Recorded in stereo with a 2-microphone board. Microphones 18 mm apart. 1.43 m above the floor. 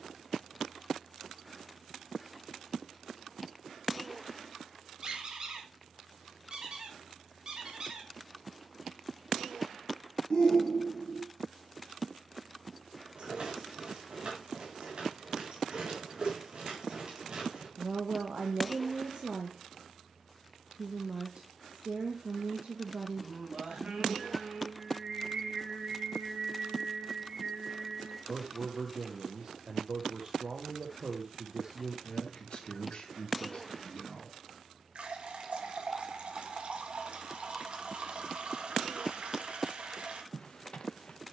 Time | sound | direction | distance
5.0 | a squeak | 45° right (ahead or behind) | 1.9 m
10.3 | a shout | 40° left (ahead or behind) | 0.8 m
13.2 | a rattle | 50° right (ahead or behind) | 3.5 m
17.8 | a woman speaking | 70° right (ahead or behind) | 1.0 m
23.2 | singing | 65° right (ahead or behind) | 4.5 m
28.3 | a man speaking | 35° right (ahead or behind) | 1.1 m
32.0 | a man speaking | 60° left (ahead or behind) | 3 m
35.0 | a running tap | 75° right (ahead or behind) | 1.4 m
40.3 | a zipper | 55° left (ahead or behind) | 0.8 m